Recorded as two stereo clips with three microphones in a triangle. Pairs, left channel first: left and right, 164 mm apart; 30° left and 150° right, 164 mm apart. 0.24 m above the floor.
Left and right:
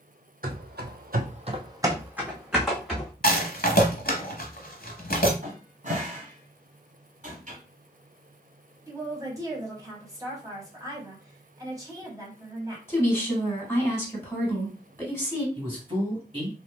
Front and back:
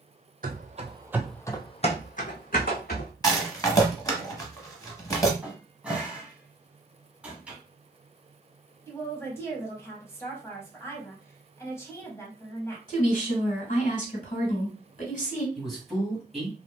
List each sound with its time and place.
0.4 s running footsteps: 120° right, 0.7 m; by 3.1 s straight ahead, 1.6 m
3.2 s a rattle: 95° left, 0.8 m
5.4 s a cupboard door: 70° right, 1.1 m
8.9 s a woman speaking: 35° right, 1.4 m
12.9 s a woman speaking: 20° left, 1.7 m
15.6 s a man speaking: 60° right, 1.9 m